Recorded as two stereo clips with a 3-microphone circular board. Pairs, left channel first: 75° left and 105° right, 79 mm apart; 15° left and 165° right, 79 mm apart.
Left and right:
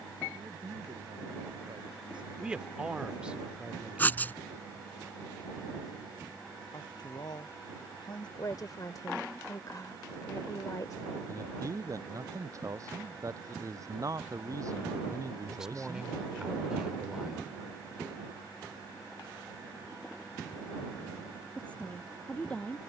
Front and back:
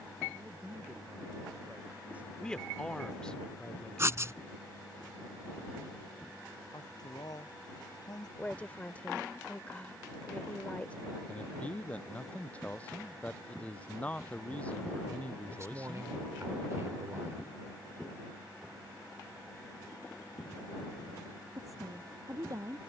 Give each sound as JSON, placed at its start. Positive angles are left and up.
{"t": 0.3, "sound": "a man speaking", "azimuth_deg": -95}
{"t": 2.4, "sound": "a man speaking", "azimuth_deg": -50}
{"t": 4.0, "sound": "writing", "azimuth_deg": 140}
{"t": 6.7, "sound": "a man speaking", "azimuth_deg": 50}
{"t": 8.4, "sound": "a woman speaking", "azimuth_deg": 80}
{"t": 11.3, "sound": "a man speaking", "azimuth_deg": -60}
{"t": 15.5, "sound": "a man speaking", "azimuth_deg": 175}
{"t": 21.6, "sound": "a woman speaking", "azimuth_deg": 150}